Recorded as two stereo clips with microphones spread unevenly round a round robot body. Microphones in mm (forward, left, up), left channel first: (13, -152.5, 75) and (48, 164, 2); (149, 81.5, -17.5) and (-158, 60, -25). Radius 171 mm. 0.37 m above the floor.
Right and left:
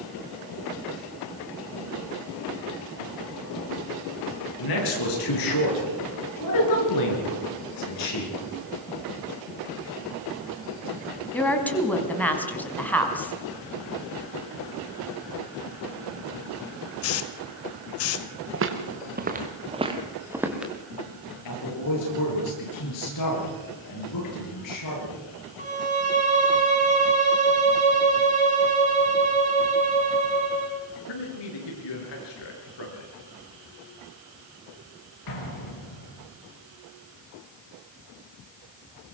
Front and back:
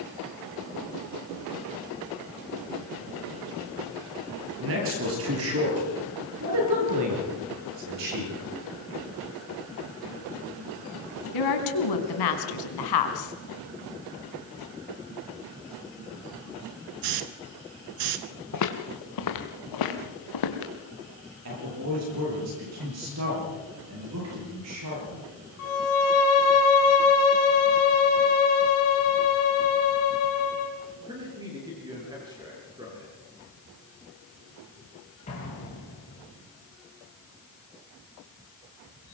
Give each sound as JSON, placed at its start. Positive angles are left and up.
{"t": 4.6, "sound": "a man speaking", "azimuth_deg": -120, "distance_m": 7.0}
{"t": 11.3, "sound": "a woman speaking", "azimuth_deg": -10, "distance_m": 3.5}
{"t": 17.0, "sound": "a hiss", "azimuth_deg": -145, "distance_m": 1.0}
{"t": 18.5, "sound": "footsteps", "azimuth_deg": 35, "distance_m": 2.5}
{"t": 21.4, "sound": "a man speaking", "azimuth_deg": -130, "distance_m": 9.5}
{"t": 25.6, "sound": "a violin", "azimuth_deg": 20, "distance_m": 4.0}
{"t": 31.1, "sound": "a man speaking", "azimuth_deg": -100, "distance_m": 7.5}
{"t": 35.3, "sound": "an explosion", "azimuth_deg": -70, "distance_m": 5.5}